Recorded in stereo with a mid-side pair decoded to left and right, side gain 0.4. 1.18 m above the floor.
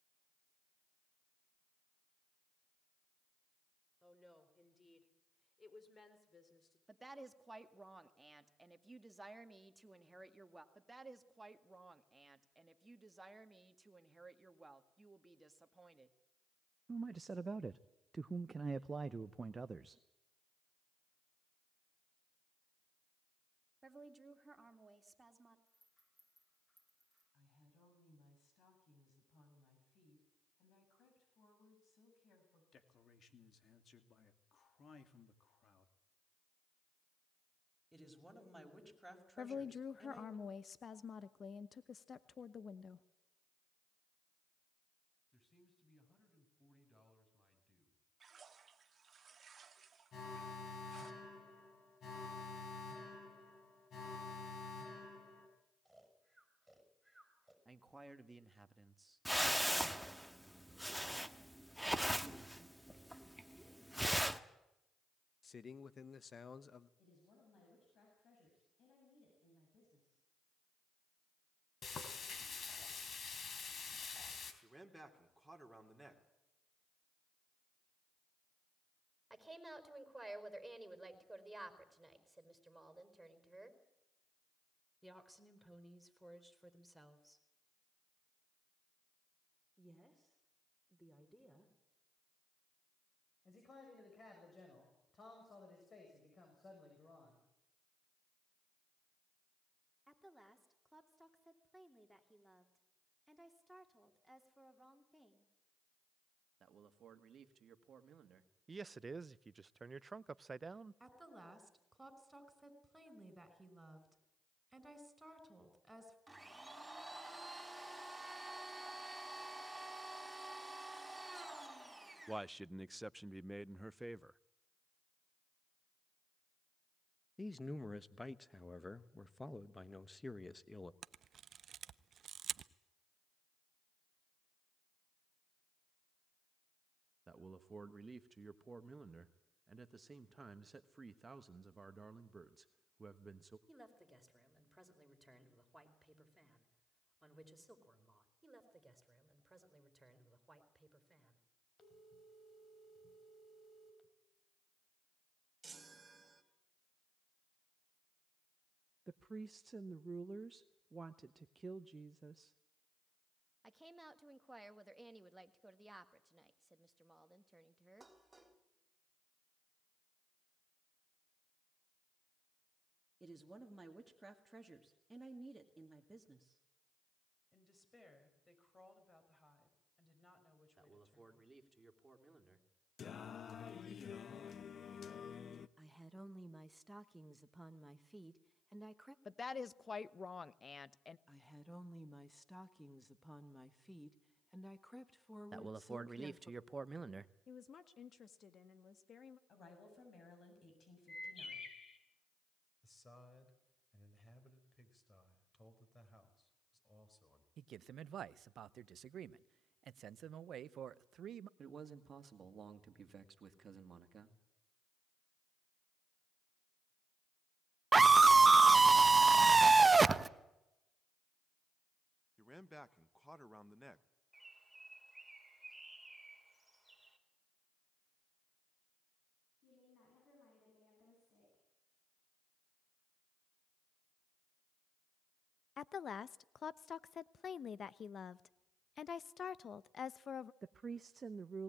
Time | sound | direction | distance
4.0 | a woman speaking | 15° left | 5 m
6.9 | a woman speaking | 20° right | 1.8 m
10.8 | a woman speaking | 20° right | 1.9 m
16.9 | a man speaking | 35° right | 0.7 m
23.8 | a woman speaking | 25° right | 3 m
25.7 | a rattle | 15° left | 8 m
27.3 | a woman speaking | 70° left | 8 m
32.7 | a man speaking | 55° left | 2.5 m
37.9 | a woman speaking | 5° right | 5.5 m
39.4 | a woman speaking | 50° left | 0.9 m
45.3 | a man speaking | 25° left | 8 m
48.2 | a splash | 50° right | 1.6 m
50.1 | an alarm | 60° left | 6 m
55.9 | snoring | 5° right | 6.5 m
57.6 | a man speaking | 20° right | 1.8 m
59.2 | a whoosh | straight ahead | 1.4 m
65.4 | a man speaking | 45° left | 1.1 m
67.0 | a woman speaking | 65° left | 7.5 m
71.8 | frying | 55° left | 3.5 m
74.6 | a man speaking | 5° right | 3.5 m
79.3 | a woman speaking | 10° right | 5 m
85.0 | a woman speaking | 5° left | 4 m
89.8 | a woman speaking | straight ahead | 4 m
93.5 | a man speaking | 40° left | 7 m
100.1 | a woman speaking | 5° right | 4 m
106.6 | a man speaking | 60° right | 1.9 m
108.7 | a man speaking | 35° right | 0.6 m
111.0 | a woman speaking | 15° right | 5 m
116.3 | a blender | 10° right | 4.5 m
122.3 | a man speaking | 10° right | 0.5 m
127.4 | a man speaking | 15° left | 1.2 m
131.0 | a camera shutter | 60° right | 0.6 m
137.3 | a man speaking | 30° right | 1.1 m
143.7 | a man speaking | 5° right | 5 m
148.4 | a man speaking | 20° right | 4 m
151.8 | a phone ringing | 40° left | 3.5 m
155.6 | a chime | 25° right | 3 m
159.1 | a woman speaking | 30° right | 0.8 m
163.6 | a woman speaking | 10° right | 1.9 m
168.0 | dishes clattering | 20° right | 3.5 m
173.2 | a woman speaking | 20° right | 2 m
177.5 | a woman speaking | 25° left | 6.5 m
180.8 | a man speaking | 20° right | 3.5 m
183.0 | singing | 55° left | 0.9 m
185.8 | a woman speaking | 10° right | 1.6 m
189.2 | a woman speaking | 35° left | 0.9 m
191.3 | a woman speaking | 5° left | 1.8 m
195.5 | a man speaking | 30° right | 1.0 m
197.5 | a woman speaking | 55° left | 2.0 m
199.5 | a woman speaking | 55° left | 7.5 m
201.1 | a bird | 50° left | 6 m
202.8 | a man speaking | 25° left | 5 m
207.6 | a man speaking | 70° right | 0.7 m
211.6 | a man speaking | 50° right | 2 m
217.9 | a scream | 30° right | 1.2 m
222.4 | a man speaking | 5° left | 1.1 m
224.3 | a bird | 10° right | 3.5 m
229.6 | a woman speaking | 65° left | 9.5 m
235.8 | a woman speaking | 55° left | 0.7 m
240.6 | a woman speaking | 40° right | 0.7 m